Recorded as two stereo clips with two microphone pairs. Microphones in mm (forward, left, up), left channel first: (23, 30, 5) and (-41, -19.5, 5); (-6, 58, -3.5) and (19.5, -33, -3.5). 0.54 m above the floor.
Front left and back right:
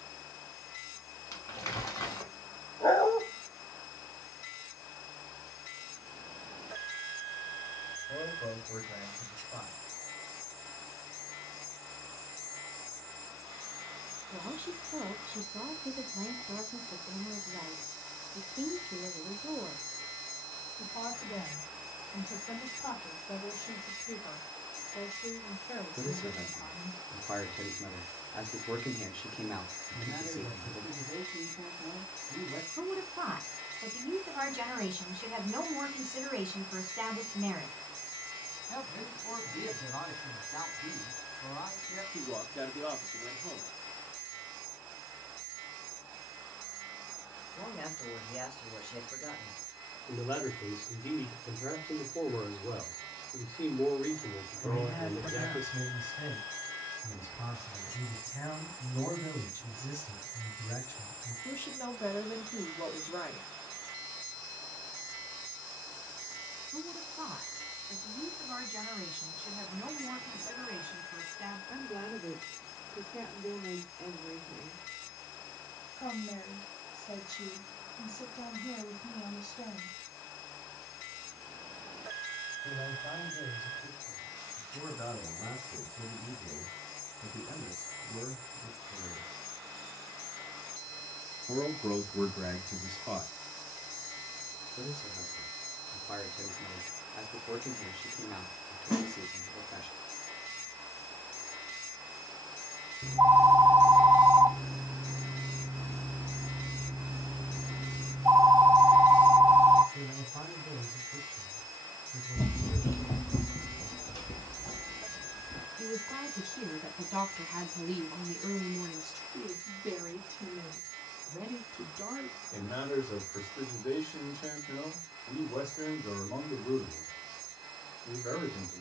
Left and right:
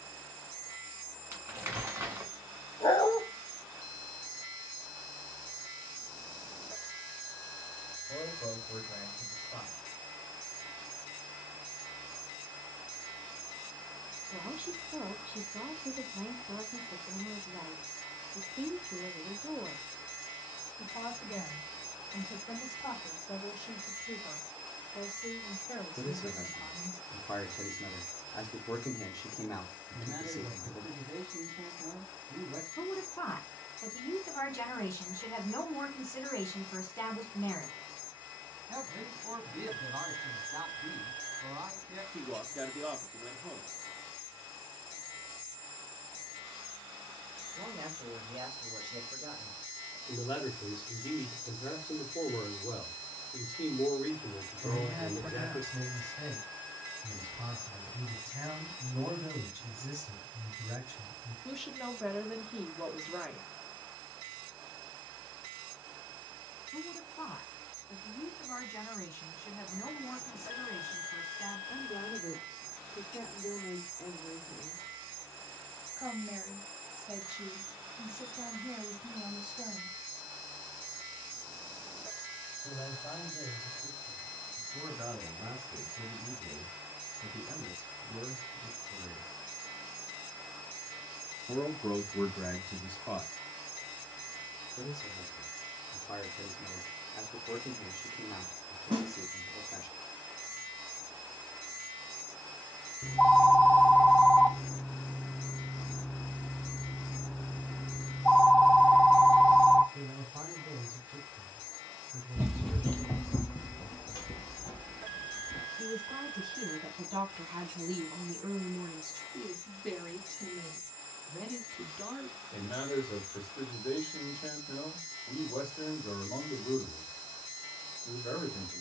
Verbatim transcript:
All twelve were dragged from the spot. While she spoke, she saw through the blank darkness a glimmer of light. It came through a little door. He paused again, and took from his pocket several sheets of paper, closely and carelessly written upon them. Inquired Teddy's mother, as with work in hand she came out and took the seat behind her. Who would have thought that the youth of our generation should have no more consideration for established merit? Heaven forbid that I should doubt thee, for I yet... He walked out of the office and went home. Long afterward, he asked her what she had forgotten. In the latter case, indeed, and perhaps in the former as well, it would seem more reasonable to draw an exactly made a mistake. It was possible that neither town nor village existed in the direction. Who should know better than he what was right? Who would have thought that the youth of our generation should have no more consideration for establishment? Undoubtedly, the Captain knows everything. Come, Mary, said she, and sit down here with me on the stone. They lay five days at Vicksburg. The sore battle lasted till the evening, but the Emmets were victorious. Oral growth were dragged to the spot. What is her husband? Inquired Teddy's mother, as with work in hand she came out and took the seat in the old-fashioned. They lay five days at Vicksburg. He was glad to hear that the doctor had to leave on the early mornings. He is very timid, ready to dart. In matters of prestidigitation, Champnell, we Westerns are among the brutals. We've everything to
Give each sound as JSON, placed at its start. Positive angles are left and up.
{"t": 1.3, "sound": "crumpling", "azimuth_deg": -10, "distance_m": 1.6}
{"t": 2.8, "sound": "a dog barking", "azimuth_deg": 85, "distance_m": 1.2}
{"t": 8.1, "sound": "a man speaking", "azimuth_deg": 75, "distance_m": 2.5}
{"t": 14.3, "sound": "a woman speaking", "azimuth_deg": -120, "distance_m": 0.7}
{"t": 20.8, "sound": "a woman speaking", "azimuth_deg": 75, "distance_m": 1.5}
{"t": 26.0, "sound": "a man speaking", "azimuth_deg": 110, "distance_m": 1.0}
{"t": 29.9, "sound": "a man speaking", "azimuth_deg": -20, "distance_m": 3.0}
{"t": 32.8, "sound": "a woman speaking", "azimuth_deg": 150, "distance_m": 1.3}
{"t": 38.7, "sound": "a man speaking", "azimuth_deg": -15, "distance_m": 3.0}
{"t": 42.1, "sound": "a man speaking", "azimuth_deg": 0, "distance_m": 0.6}
{"t": 47.5, "sound": "a man speaking", "azimuth_deg": -40, "distance_m": 2.0}
{"t": 50.1, "sound": "a man speaking", "azimuth_deg": 95, "distance_m": 1.9}
{"t": 54.6, "sound": "a man speaking", "azimuth_deg": -15, "distance_m": 3.0}
{"t": 61.5, "sound": "a woman speaking", "azimuth_deg": 20, "distance_m": 1.1}
{"t": 66.7, "sound": "a woman speaking", "azimuth_deg": 155, "distance_m": 1.2}
{"t": 71.7, "sound": "a woman speaking", "azimuth_deg": 110, "distance_m": 1.1}
{"t": 76.0, "sound": "a woman speaking", "azimuth_deg": 0, "distance_m": 2.5}
{"t": 82.6, "sound": "a man speaking", "azimuth_deg": 70, "distance_m": 2.5}
{"t": 84.6, "sound": "a man speaking", "azimuth_deg": -15, "distance_m": 3.5}
{"t": 91.5, "sound": "a man speaking", "azimuth_deg": 95, "distance_m": 0.8}
{"t": 94.8, "sound": "a man speaking", "azimuth_deg": 115, "distance_m": 1.2}
{"t": 98.9, "sound": "a snare drum", "azimuth_deg": -55, "distance_m": 3.0}
{"t": 103.0, "sound": "a phone ringing", "azimuth_deg": 175, "distance_m": 0.5}
{"t": 109.9, "sound": "a man speaking", "azimuth_deg": -15, "distance_m": 3.0}
{"t": 112.3, "sound": "running footsteps", "azimuth_deg": -15, "distance_m": 0.5}
{"t": 115.8, "sound": "a woman speaking", "azimuth_deg": -55, "distance_m": 2.0}
{"t": 119.3, "sound": "a woman speaking", "azimuth_deg": 180, "distance_m": 1.0}
{"t": 122.5, "sound": "a man speaking", "azimuth_deg": 90, "distance_m": 1.7}